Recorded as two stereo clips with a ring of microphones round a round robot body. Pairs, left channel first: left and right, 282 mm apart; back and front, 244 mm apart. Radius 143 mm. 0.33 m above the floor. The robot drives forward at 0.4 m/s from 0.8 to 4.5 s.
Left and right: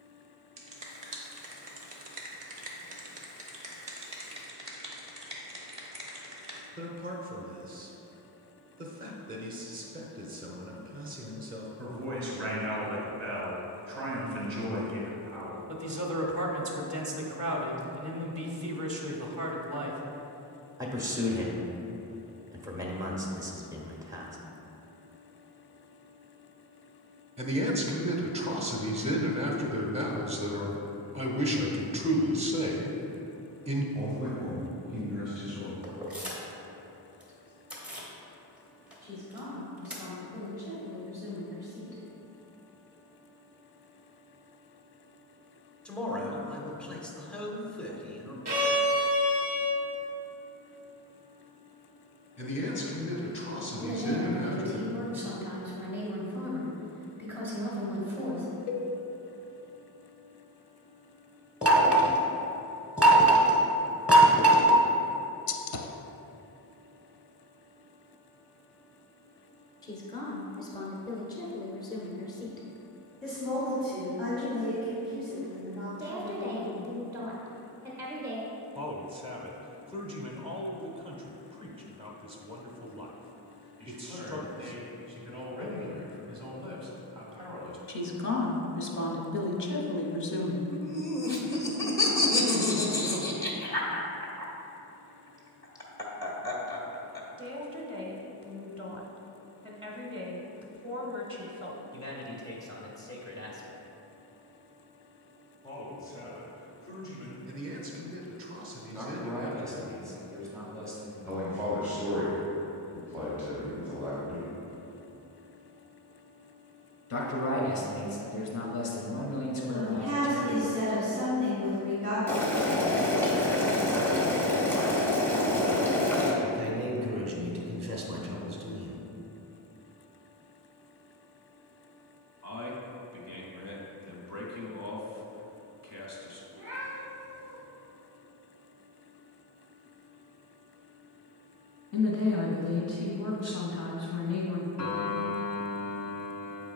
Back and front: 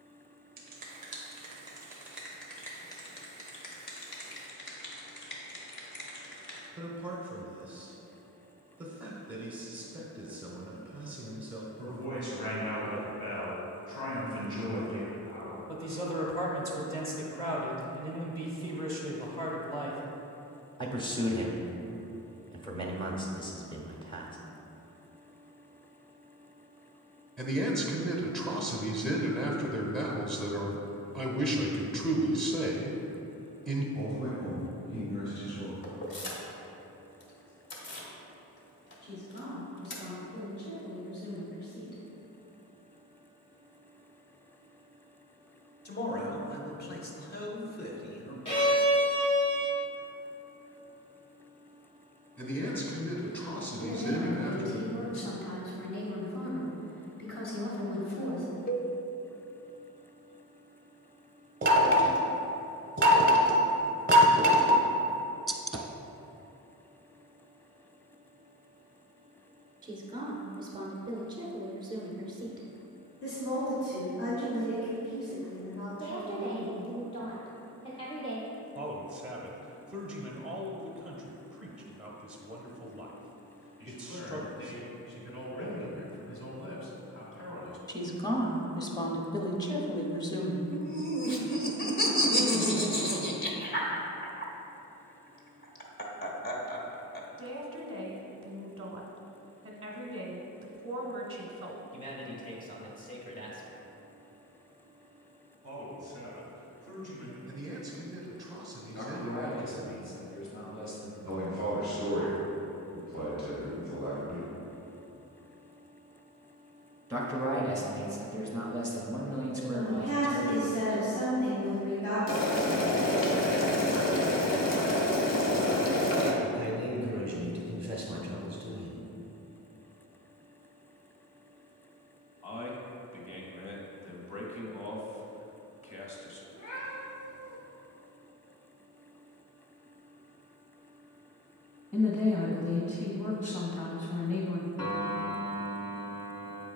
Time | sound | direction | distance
0.6 | a finger snap | 35° right | 1.1 m
6.8 | a man speaking | 80° right | 1.0 m
11.8 | a man speaking | 130° right | 1.4 m
15.7 | a man speaking | 120° right | 1.0 m
20.8 | a man speaking | 150° right | 1.0 m
27.4 | a man speaking | 95° right | 0.8 m
34.0 | a man speaking | 175° right | 1.9 m
35.8 | keys jangling | 175° right | 1.2 m
39.0 | a woman speaking | 165° right | 1.7 m
45.9 | a man speaking | 175° left | 1.1 m
48.5 | a violin | 130° right | 1.2 m
52.4 | a man speaking | 110° left | 1.5 m
53.8 | a woman speaking | 170° right | 1.7 m
58.7 | a cowbell | 125° left | 0.7 m
61.6 | knocking | 5° right | 0.9 m
65.5 | a gunshot | 90° left | 0.7 m
69.8 | a woman speaking | 40° left | 1.0 m
73.2 | a woman speaking | straight behind | 1.8 m
76.0 | a woman speaking | 150° right | 0.9 m
78.8 | a man speaking | 80° right | 0.9 m
83.8 | a man speaking | 160° right | 1.9 m
87.9 | a woman speaking | 115° left | 1.1 m
90.7 | laughter | 160° left | 1.3 m
97.4 | a woman speaking | 40° right | 1.0 m
101.9 | a man speaking | 155° left | 1.6 m
105.6 | a man speaking | 165° left | 1.6 m
107.5 | a man speaking | 90° right | 0.9 m
108.9 | a man speaking | 175° left | 1.8 m
111.2 | a man speaking | 175° right | 1.6 m
117.1 | a man speaking | 100° left | 1.2 m
119.7 | a woman speaking | 140° right | 1.7 m
122.3 | boiling | 170° left | 1.1 m
126.4 | a man speaking | 75° right | 0.9 m
132.4 | a man speaking | 125° left | 2.0 m
136.5 | a cat meowing | 170° right | 1.9 m
141.9 | a woman speaking | 125° left | 1.8 m
144.8 | a piano | 110° left | 1.4 m